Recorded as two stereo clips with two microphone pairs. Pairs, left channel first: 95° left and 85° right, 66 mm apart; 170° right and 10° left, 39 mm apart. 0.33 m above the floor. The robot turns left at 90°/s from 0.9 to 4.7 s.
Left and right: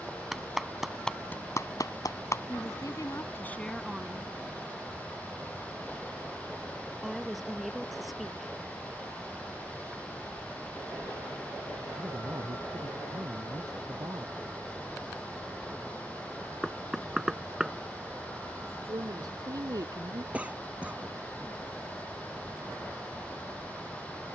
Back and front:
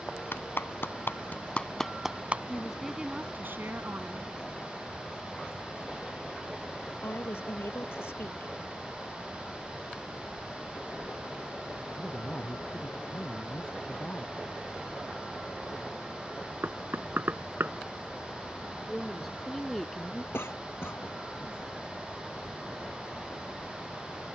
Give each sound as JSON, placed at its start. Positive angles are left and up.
{"t": 0.3, "sound": "a clap", "azimuth_deg": -165}
{"t": 2.5, "sound": "a woman speaking", "azimuth_deg": 125}
{"t": 7.0, "sound": "a woman speaking", "azimuth_deg": -170}
{"t": 12.0, "sound": "a man speaking", "azimuth_deg": -115}
{"t": 16.6, "sound": "knocking", "azimuth_deg": 0}
{"t": 18.9, "sound": "a woman speaking", "azimuth_deg": -80}
{"t": 20.3, "sound": "a cough", "azimuth_deg": -155}